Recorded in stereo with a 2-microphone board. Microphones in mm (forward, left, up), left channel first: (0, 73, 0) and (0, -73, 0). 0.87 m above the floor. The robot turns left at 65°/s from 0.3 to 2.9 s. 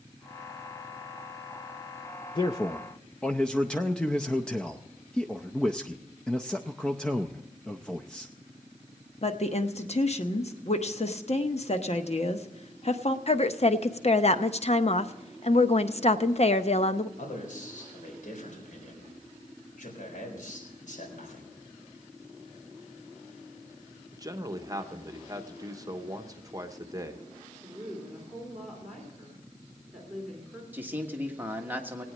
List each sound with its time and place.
2.4 s a man speaking: 45° left, 0.5 m; by 8.3 s 10° left, 0.5 m
9.2 s a woman speaking: 55° left (ahead or behind), 1.0 m
13.3 s a woman speaking: 50° left (ahead or behind), 0.6 m
17.2 s a man speaking: 70° left (ahead or behind), 4 m
24.1 s a man speaking: 25° right (ahead or behind), 1.0 m
27.6 s a woman speaking: centre (ahead or behind), 3.5 m
30.7 s a man speaking: 15° right (ahead or behind), 1.4 m